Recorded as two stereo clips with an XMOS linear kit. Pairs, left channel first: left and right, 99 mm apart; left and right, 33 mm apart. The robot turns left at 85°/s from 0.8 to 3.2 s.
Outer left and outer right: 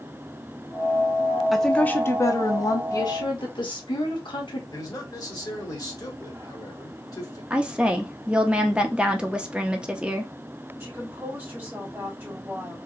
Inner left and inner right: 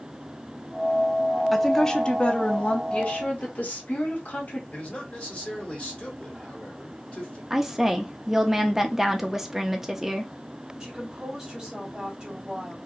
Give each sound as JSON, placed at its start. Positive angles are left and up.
{"t": 1.5, "sound": "a woman speaking", "azimuth_deg": 180, "distance_m": 0.6}
{"t": 2.9, "sound": "a woman speaking", "side_deg": 35, "distance_m": 1.3}
{"t": 4.7, "sound": "a man speaking", "side_deg": 40, "distance_m": 1.8}
{"t": 7.5, "sound": "a woman speaking", "side_deg": -10, "distance_m": 0.7}
{"t": 10.8, "sound": "a woman speaking", "side_deg": -20, "distance_m": 2.5}